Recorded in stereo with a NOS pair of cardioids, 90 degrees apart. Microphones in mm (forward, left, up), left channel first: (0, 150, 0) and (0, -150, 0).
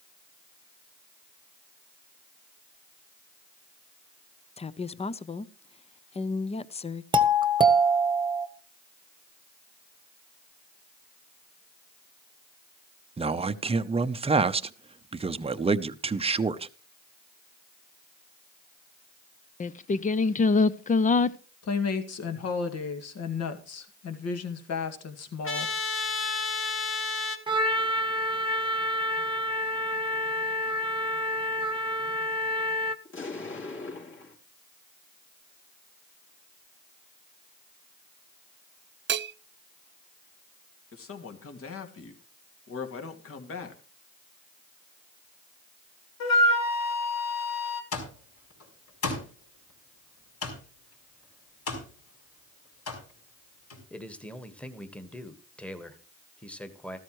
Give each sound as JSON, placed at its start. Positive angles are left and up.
{"t": 4.6, "sound": "a woman speaking", "azimuth_deg": 20, "distance_m": 0.8}
{"t": 7.1, "sound": "a doorbell", "azimuth_deg": -15, "distance_m": 1.2}
{"t": 13.2, "sound": "a man speaking", "azimuth_deg": -20, "distance_m": 0.7}
{"t": 19.6, "sound": "singing", "azimuth_deg": 30, "distance_m": 0.7}
{"t": 21.6, "sound": "a woman speaking", "azimuth_deg": 65, "distance_m": 2.0}
{"t": 25.4, "sound": "a trumpet", "azimuth_deg": 50, "distance_m": 2.5}
{"t": 27.5, "sound": "a trumpet", "azimuth_deg": -15, "distance_m": 1.0}
{"t": 33.0, "sound": "an explosion", "azimuth_deg": 45, "distance_m": 4.0}
{"t": 39.1, "sound": "a bell", "azimuth_deg": -40, "distance_m": 0.5}
{"t": 40.9, "sound": "a man speaking", "azimuth_deg": 55, "distance_m": 2.5}
{"t": 46.2, "sound": "a flute", "azimuth_deg": 65, "distance_m": 2.5}
{"t": 47.9, "sound": "an alarm clock", "azimuth_deg": 60, "distance_m": 5.0}
{"t": 53.9, "sound": "a man speaking", "azimuth_deg": 5, "distance_m": 1.6}